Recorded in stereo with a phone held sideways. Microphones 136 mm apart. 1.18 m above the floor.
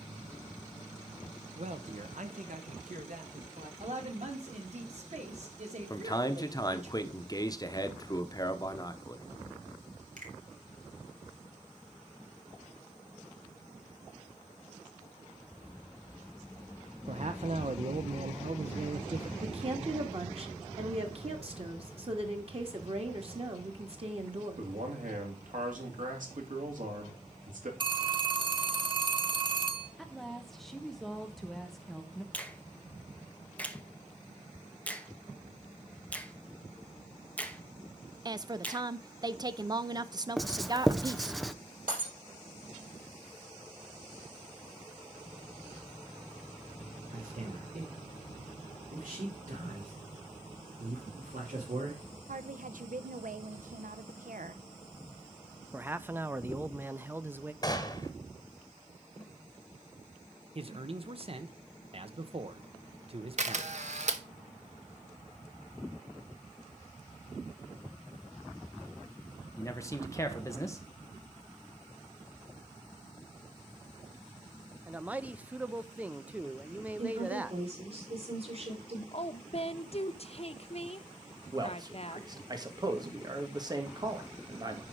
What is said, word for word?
Well, dear, I think I can cure that in five. Eleven months in deep space is a... From time to time, Quentin gazed ahead through a pair of binoculars. For half an hour, the old man held his very different. We camped in a bunch, and we have camp stoves, so that in case of rain or snow, we can stay indoors. With one hand, Tarzan grasped the girl's arm and stepped... At last, she resolved to ask help. As for the time, they've taken long enough to smoke a cigar apiece. I stand if, if she dies, will you flash us word? Hardly had you ridden away when he came out of the pair. For half an hour, the old man held his wick. His earnings were sent, as before, to his parents. You never seemed to care for business. And a mighty suitable thing, too, and you may lay to that. Places, the censorship did... Oh, Ben, do take me. Well, I suppose we are of the same calling, and I'm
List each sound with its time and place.
1.6 s a man speaking: 50° right (ahead or behind), 0.8 m; by 3.7 s 70° right (ahead or behind), 2.5 m
3.8 s a woman speaking: 55° right (ahead or behind), 2 m
5.9 s a man speaking: 30° left (ahead or behind), 0.9 m
10.2 s a finger snap: 70° right (ahead or behind), 2.5 m
17.1 s a man speaking: 55° right (ahead or behind), 0.6 m
19.4 s a woman speaking: 45° right (ahead or behind), 1.6 m
24.6 s a man speaking: 75° right (ahead or behind), 3 m
27.8 s a phone ringing: 35° right (ahead or behind), 1.0 m
30.0 s a woman speaking: centre (ahead or behind), 0.9 m
32.3 s a finger snap: 10° left (ahead or behind), 0.8 m
38.2 s a woman speaking: 30° right (ahead or behind), 0.6 m
40.4 s writing: centre (ahead or behind), 0.5 m
41.9 s breaking glass: 80° right, 6.5 m
47.1 s a man speaking: 80° right, 2.5 m
52.3 s a woman speaking: 75° right (ahead or behind), 0.7 m
55.7 s a man speaking: 15° right (ahead or behind), 0.5 m
57.6 s a gunshot: 30° left (ahead or behind), 1.3 m
60.5 s a man speaking: 45° right (ahead or behind), 0.9 m
63.4 s a camera shutter: 60° right (ahead or behind), 1.0 m
69.6 s a man speaking: 20° left (ahead or behind), 1.3 m
74.9 s a man speaking: 10° right (ahead or behind), 0.5 m
77.0 s a woman speaking: 50° right (ahead or behind), 4.5 m
79.1 s a woman speaking: 45° left (ahead or behind), 0.7 m
81.5 s a man speaking: 30° right (ahead or behind), 1.5 m